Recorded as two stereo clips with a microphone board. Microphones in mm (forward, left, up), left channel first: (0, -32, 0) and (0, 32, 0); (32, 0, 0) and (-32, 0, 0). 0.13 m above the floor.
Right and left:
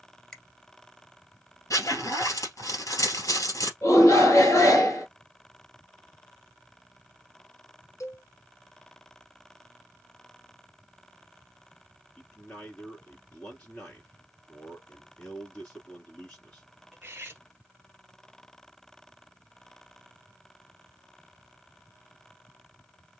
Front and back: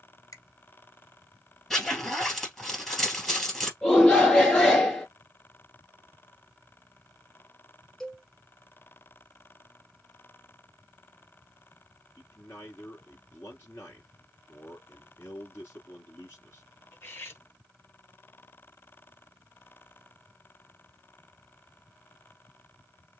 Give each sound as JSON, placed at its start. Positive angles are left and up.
{"t": 0.3, "sound": "a finger snap", "azimuth_deg": -15, "distance_m": 2.0}
{"t": 1.7, "sound": "a zipper", "azimuth_deg": -85, "distance_m": 2.5}
{"t": 3.8, "sound": "a shout", "azimuth_deg": -80, "distance_m": 1.7}
{"t": 8.0, "sound": "a cowbell", "azimuth_deg": -80, "distance_m": 1.2}
{"t": 12.2, "sound": "a man speaking", "azimuth_deg": -35, "distance_m": 2.5}
{"t": 16.9, "sound": "cutlery clinking", "azimuth_deg": 45, "distance_m": 1.1}